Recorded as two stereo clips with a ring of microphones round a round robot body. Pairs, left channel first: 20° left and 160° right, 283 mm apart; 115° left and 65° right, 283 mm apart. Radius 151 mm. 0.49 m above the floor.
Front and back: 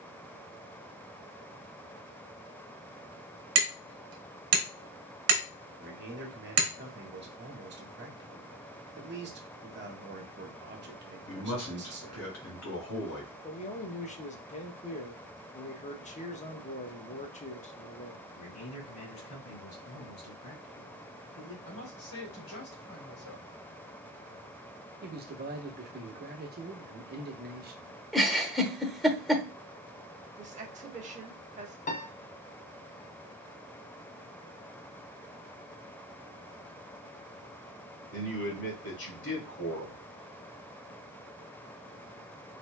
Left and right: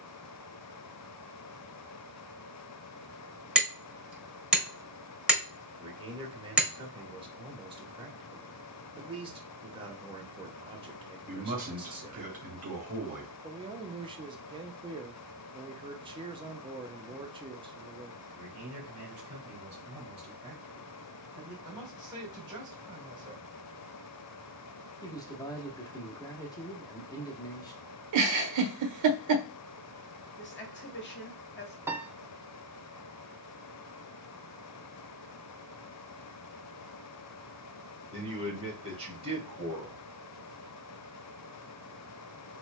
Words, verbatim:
Regain their command of the company was almost impractical, at least without a more important object to make. We mustn't get into a hole like. But we only knew she was getting clear when we heard cheers on board and more cheers from below. Regain their commander's company was almost impractical. I must say it to justify myself. He was divided between gratitude and indignation. This exhibition has... Then you admit that you did quarrel.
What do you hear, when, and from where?
3.5 s hammering: 150° right, 1.1 m
5.8 s a man speaking: 130° right, 1.3 m
11.3 s a man speaking: 10° right, 2 m
13.4 s a man speaking: 10° right, 0.7 m
18.4 s a man speaking: straight ahead, 3 m
21.6 s a man speaking: 5° left, 3 m
25.0 s a man speaking: straight behind, 1.0 m
28.1 s a giggle: 65° right, 0.9 m
30.4 s a woman speaking: 145° left, 1.1 m
31.9 s a piano: 5° left, 0.6 m
38.1 s a man speaking: straight ahead, 2.5 m